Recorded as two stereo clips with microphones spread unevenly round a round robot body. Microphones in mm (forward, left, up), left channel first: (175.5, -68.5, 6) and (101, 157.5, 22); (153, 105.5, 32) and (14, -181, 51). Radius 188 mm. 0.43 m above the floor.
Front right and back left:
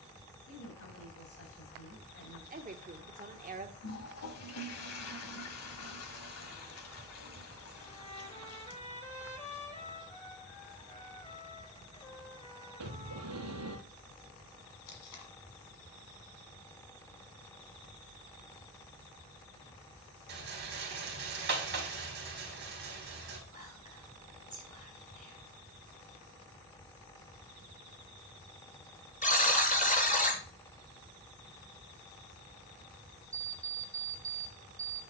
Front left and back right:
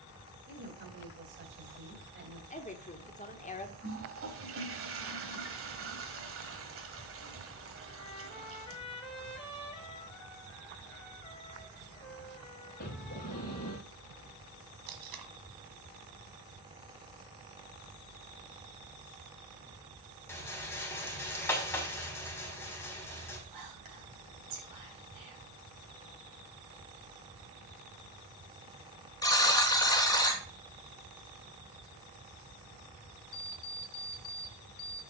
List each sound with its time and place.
0.5 s a woman speaking: 60° right, 3.5 m
2.5 s a woman speaking: 95° left, 1.3 m
3.8 s a toilet flushing: 65° right, 1.6 m
7.8 s a trumpet: 10° right, 6 m
12.8 s breathing: 135° left, 1.8 m
14.9 s tape being pulled: 100° right, 1.6 m
20.3 s a rattle: 140° left, 1.5 m
23.5 s whispering: 140° right, 3.5 m
29.2 s a buzzer: 15° right, 3.5 m
33.3 s an alarm clock: 50° left, 1.0 m